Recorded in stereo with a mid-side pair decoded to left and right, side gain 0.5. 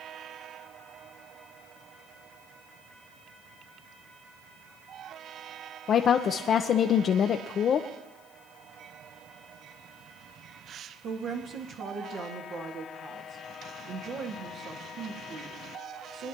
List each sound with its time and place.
5.9 s a woman speaking: 55° left, 0.7 m
11.0 s a woman speaking: 60° right, 1.9 m